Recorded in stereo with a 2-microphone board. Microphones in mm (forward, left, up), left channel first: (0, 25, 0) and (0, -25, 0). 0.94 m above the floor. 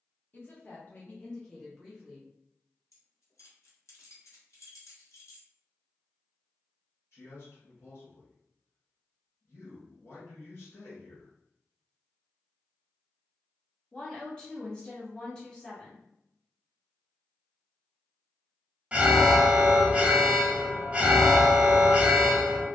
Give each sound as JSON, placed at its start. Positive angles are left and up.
{"t": 0.3, "sound": "a woman speaking", "side_deg": 35, "distance_m": 0.8}
{"t": 2.9, "sound": "keys jangling", "side_deg": 85, "distance_m": 0.8}
{"t": 7.1, "sound": "a man speaking", "side_deg": 60, "distance_m": 1.5}
{"t": 13.9, "sound": "a woman speaking", "side_deg": 15, "distance_m": 1.7}
{"t": 18.9, "sound": "an alarm", "side_deg": -25, "distance_m": 0.5}